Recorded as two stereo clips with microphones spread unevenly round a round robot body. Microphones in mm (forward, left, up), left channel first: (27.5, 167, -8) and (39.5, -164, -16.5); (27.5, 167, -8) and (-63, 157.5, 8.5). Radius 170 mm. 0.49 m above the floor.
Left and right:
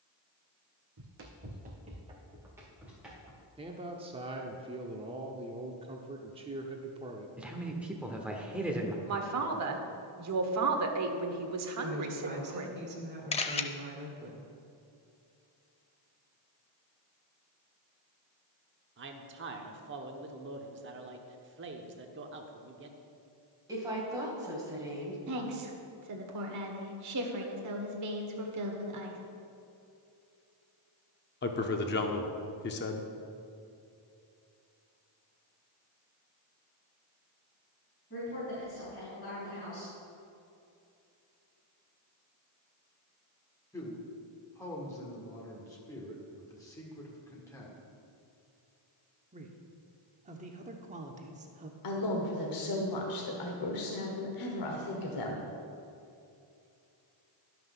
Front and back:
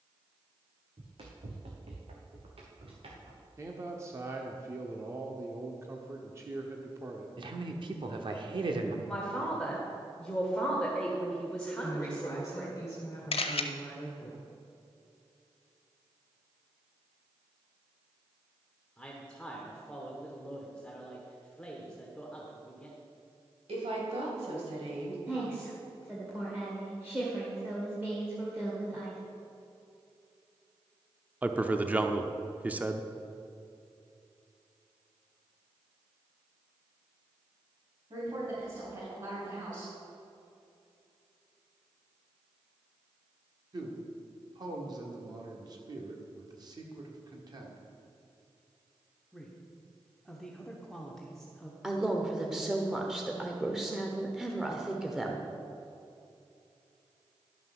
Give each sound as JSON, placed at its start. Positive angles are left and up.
{"t": 1.0, "sound": "running footsteps", "azimuth_deg": -140, "distance_m": 1.4}
{"t": 3.6, "sound": "a man speaking", "azimuth_deg": -130, "distance_m": 0.7}
{"t": 7.4, "sound": "a man speaking", "azimuth_deg": -170, "distance_m": 0.9}
{"t": 9.1, "sound": "a man speaking", "azimuth_deg": -70, "distance_m": 1.1}
{"t": 11.8, "sound": "a woman speaking", "azimuth_deg": -40, "distance_m": 1.9}
{"t": 13.3, "sound": "a camera shutter", "azimuth_deg": 20, "distance_m": 0.6}
{"t": 19.0, "sound": "a man speaking", "azimuth_deg": -60, "distance_m": 1.0}
{"t": 23.7, "sound": "a woman speaking", "azimuth_deg": -170, "distance_m": 2.5}
{"t": 25.3, "sound": "a woman speaking", "azimuth_deg": -95, "distance_m": 1.5}
{"t": 31.4, "sound": "a man speaking", "azimuth_deg": 105, "distance_m": 0.7}
{"t": 38.1, "sound": "a woman speaking", "azimuth_deg": 150, "distance_m": 4.0}
{"t": 43.7, "sound": "a man speaking", "azimuth_deg": 170, "distance_m": 1.5}
{"t": 49.3, "sound": "a man speaking", "azimuth_deg": -55, "distance_m": 0.9}
{"t": 51.8, "sound": "a man speaking", "azimuth_deg": 95, "distance_m": 1.3}